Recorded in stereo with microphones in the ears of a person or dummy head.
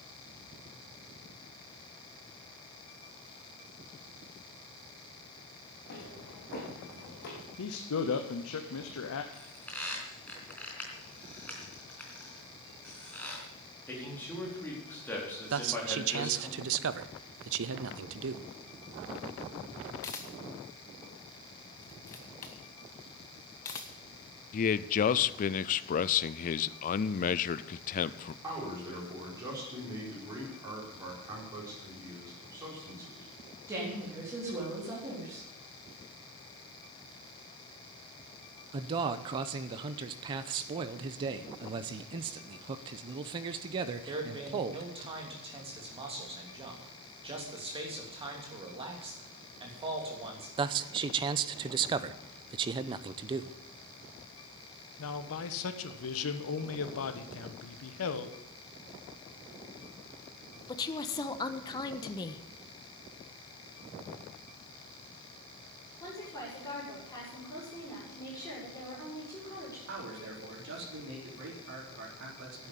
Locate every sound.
5.9 s footsteps: 45° left (ahead or behind), 5 m; by 7.5 s 50° left (ahead or behind), 4.5 m
7.6 s a man speaking: 75° left (ahead or behind), 1.0 m
9.3 s a squeak: 5° left (ahead or behind), 3.5 m
13.9 s a man speaking: 10° left (ahead or behind), 4 m
15.5 s a man speaking: 80° right, 0.8 m
20.0 s a camera shutter: 15° left (ahead or behind), 0.5 m
24.5 s a man speaking: 40° left (ahead or behind), 0.5 m
28.4 s a man speaking: 20° right (ahead or behind), 4.5 m
33.7 s a woman speaking: 15° right (ahead or behind), 4 m
38.7 s a man speaking: 30° right (ahead or behind), 0.7 m
44.1 s a man speaking: 25° right (ahead or behind), 3 m
50.6 s a man speaking: 30° right (ahead or behind), 0.7 m
55.0 s a man speaking: 75° left (ahead or behind), 1.3 m
60.7 s a woman speaking: 15° left (ahead or behind), 1.1 m
66.0 s a woman speaking: 15° left (ahead or behind), 6.5 m
69.9 s a man speaking: 70° right (ahead or behind), 4 m